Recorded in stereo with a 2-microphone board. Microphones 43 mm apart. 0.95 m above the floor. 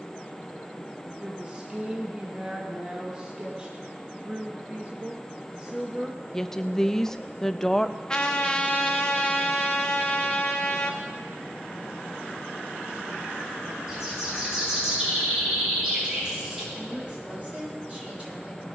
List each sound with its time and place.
1.2 s a woman speaking: 20° right (ahead or behind), 1.3 m
6.3 s a woman speaking: 10° left (ahead or behind), 0.5 m
8.1 s a trumpet: 15° left (ahead or behind), 1.3 m
13.9 s a bird: 15° right (ahead or behind), 5.5 m
16.7 s a woman speaking: 30° right (ahead or behind), 4.5 m